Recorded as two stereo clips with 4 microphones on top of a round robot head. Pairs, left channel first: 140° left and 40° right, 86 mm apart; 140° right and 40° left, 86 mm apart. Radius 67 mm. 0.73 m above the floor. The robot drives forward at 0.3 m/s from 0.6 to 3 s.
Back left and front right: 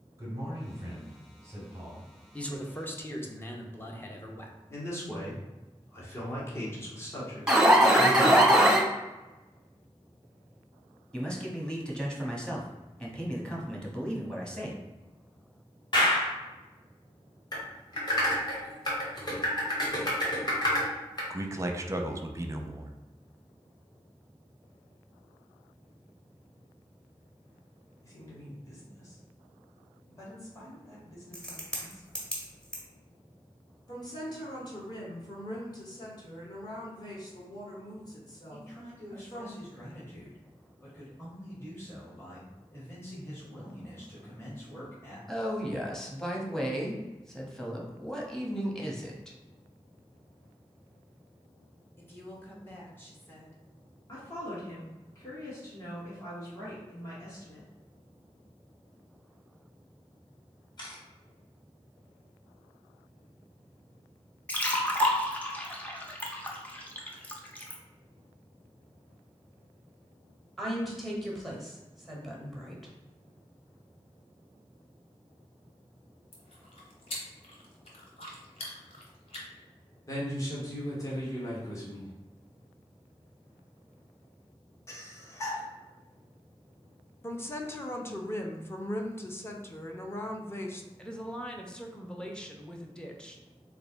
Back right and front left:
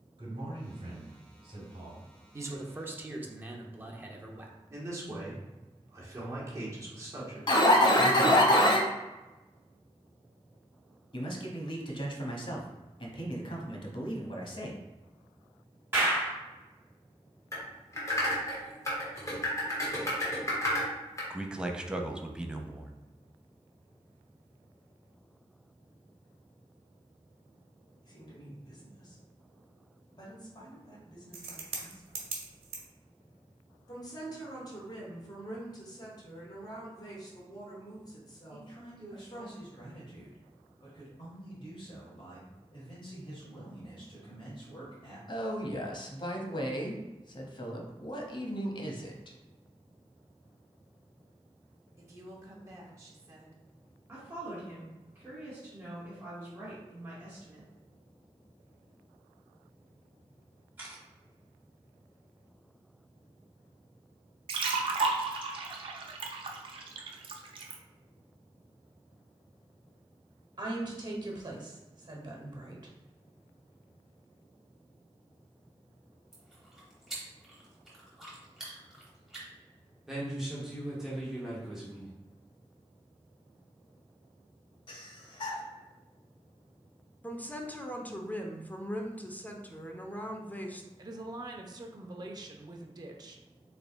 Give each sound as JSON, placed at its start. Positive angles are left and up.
{"t": 0.2, "sound": "a man speaking", "azimuth_deg": 15, "distance_m": 1.7}
{"t": 2.3, "sound": "a man speaking", "azimuth_deg": 70, "distance_m": 0.7}
{"t": 4.7, "sound": "a man speaking", "azimuth_deg": 90, "distance_m": 1.4}
{"t": 7.5, "sound": "an alarm", "azimuth_deg": -120, "distance_m": 0.7}
{"t": 11.1, "sound": "a man speaking", "azimuth_deg": -140, "distance_m": 0.9}
{"t": 15.9, "sound": "a clap", "azimuth_deg": 105, "distance_m": 1.7}
{"t": 17.5, "sound": "typing on a keyboard", "azimuth_deg": 170, "distance_m": 1.4}
{"t": 21.3, "sound": "a man speaking", "azimuth_deg": -35, "distance_m": 0.5}
{"t": 28.0, "sound": "a woman speaking", "azimuth_deg": -170, "distance_m": 1.7}
{"t": 31.3, "sound": "a crack", "azimuth_deg": 60, "distance_m": 1.1}
{"t": 33.9, "sound": "a woman speaking", "azimuth_deg": 180, "distance_m": 1.4}
{"t": 38.5, "sound": "a man speaking", "azimuth_deg": -160, "distance_m": 1.3}
{"t": 45.3, "sound": "a woman speaking", "azimuth_deg": -135, "distance_m": 0.8}
{"t": 52.0, "sound": "a woman speaking", "azimuth_deg": 85, "distance_m": 1.0}
{"t": 54.1, "sound": "a woman speaking", "azimuth_deg": 95, "distance_m": 1.5}
{"t": 60.8, "sound": "a camera shutter", "azimuth_deg": 110, "distance_m": 1.9}
{"t": 64.5, "sound": "a splash", "azimuth_deg": 65, "distance_m": 0.5}
{"t": 70.6, "sound": "a woman speaking", "azimuth_deg": 50, "distance_m": 1.3}
{"t": 76.3, "sound": "chewing", "azimuth_deg": 125, "distance_m": 0.7}
{"t": 80.1, "sound": "a man speaking", "azimuth_deg": 120, "distance_m": 1.0}
{"t": 84.9, "sound": "breathing", "azimuth_deg": -165, "distance_m": 0.8}
{"t": 87.2, "sound": "a woman speaking", "azimuth_deg": 165, "distance_m": 0.6}
{"t": 91.0, "sound": "a woman speaking", "azimuth_deg": 65, "distance_m": 0.7}